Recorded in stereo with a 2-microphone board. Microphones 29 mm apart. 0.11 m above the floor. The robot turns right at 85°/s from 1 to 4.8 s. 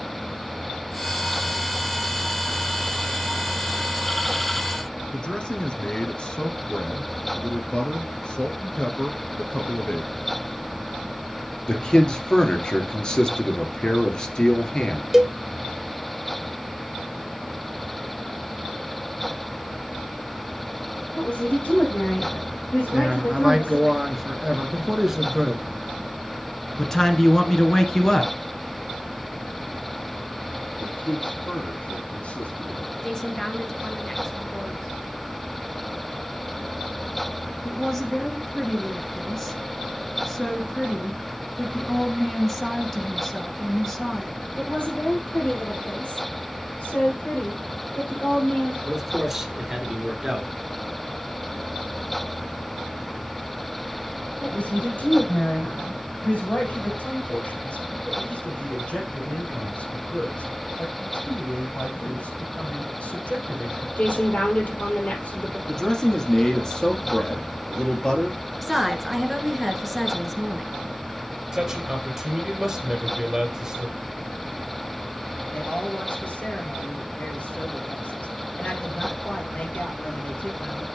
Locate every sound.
5.1 s a man speaking: 35° left (ahead or behind), 1.3 m
11.7 s a man speaking: 30° left (ahead or behind), 1.9 m
15.1 s a cowbell: 10° right (ahead or behind), 0.6 m
21.1 s a woman speaking: 70° left (ahead or behind), 4.5 m
22.9 s a man speaking: 15° right (ahead or behind), 1.3 m
26.8 s a man speaking: 20° left (ahead or behind), 1.4 m
30.8 s a man speaking: 50° left (ahead or behind), 4 m
33.0 s a woman speaking: 15° left (ahead or behind), 1.5 m
37.6 s a woman speaking: 10° left (ahead or behind), 1.8 m
44.6 s a woman speaking: 60° left (ahead or behind), 4 m
48.9 s a man speaking: 5° right (ahead or behind), 2 m
54.4 s a woman speaking: 55° left (ahead or behind), 6 m
57.0 s a man speaking: 55° left (ahead or behind), 6 m
64.0 s a woman speaking: 60° left (ahead or behind), 3 m
65.7 s a man speaking: 20° left (ahead or behind), 2.5 m
68.6 s a woman speaking: centre (ahead or behind), 1.5 m
71.5 s a man speaking: 15° right (ahead or behind), 2 m
75.5 s a man speaking: 55° left (ahead or behind), 3 m